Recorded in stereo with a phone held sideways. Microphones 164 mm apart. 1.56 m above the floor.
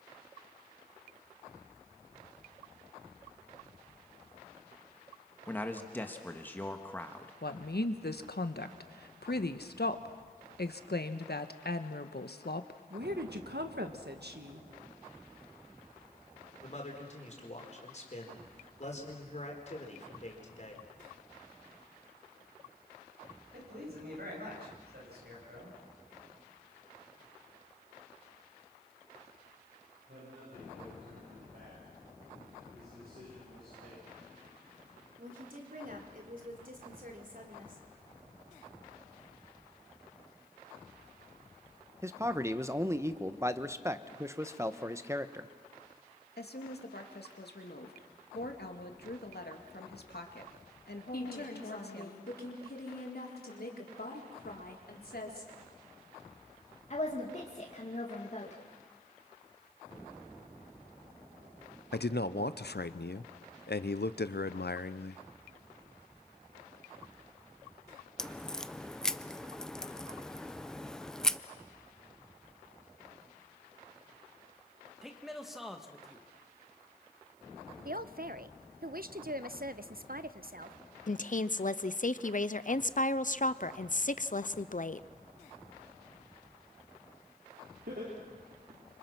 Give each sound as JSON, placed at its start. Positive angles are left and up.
{"t": 5.5, "sound": "a man speaking", "side_deg": 10, "distance_m": 1.5}
{"t": 7.4, "sound": "a woman speaking", "side_deg": 80, "distance_m": 1.3}
{"t": 12.9, "sound": "a woman speaking", "side_deg": -90, "distance_m": 1.8}
{"t": 16.6, "sound": "a man speaking", "side_deg": 45, "distance_m": 4.5}
{"t": 23.5, "sound": "a man speaking", "side_deg": -75, "distance_m": 9.5}
{"t": 30.1, "sound": "a man speaking", "side_deg": -70, "distance_m": 9.5}
{"t": 35.2, "sound": "a woman speaking", "side_deg": -55, "distance_m": 3.5}
{"t": 42.0, "sound": "a man speaking", "side_deg": -15, "distance_m": 1.1}
{"t": 46.4, "sound": "a woman speaking", "side_deg": 80, "distance_m": 2.5}
{"t": 51.1, "sound": "a woman speaking", "side_deg": 70, "distance_m": 4.5}
{"t": 56.9, "sound": "a woman speaking", "side_deg": 45, "distance_m": 2.5}
{"t": 61.9, "sound": "a man speaking", "side_deg": 85, "distance_m": 0.7}
{"t": 68.2, "sound": "a crack", "side_deg": 5, "distance_m": 0.5}
{"t": 75.0, "sound": "a man speaking", "side_deg": 0, "distance_m": 2.0}
{"t": 77.8, "sound": "a man speaking", "side_deg": -65, "distance_m": 0.8}
{"t": 81.1, "sound": "a woman speaking", "side_deg": 50, "distance_m": 0.7}
{"t": 87.9, "sound": "laughter", "side_deg": -70, "distance_m": 4.0}